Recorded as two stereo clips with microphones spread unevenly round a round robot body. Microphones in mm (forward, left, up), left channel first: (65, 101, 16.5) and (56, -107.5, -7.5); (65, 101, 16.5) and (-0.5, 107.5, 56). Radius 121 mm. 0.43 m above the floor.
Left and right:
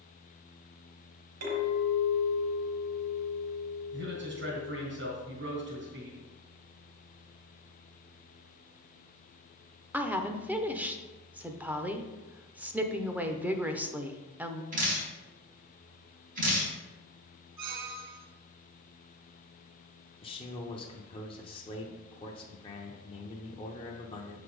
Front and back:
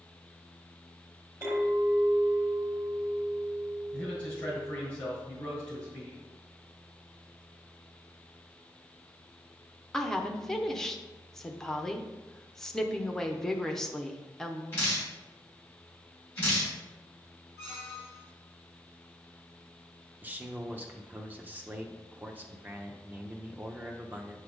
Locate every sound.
1.4 s a clink: 110° right, 3.5 m
3.9 s a man speaking: 65° right, 3.5 m
9.9 s a woman speaking: 20° right, 0.8 m
14.7 s dripping: 45° right, 3.5 m
17.6 s a squeak: 115° right, 0.6 m
20.2 s a man speaking: 60° left, 0.8 m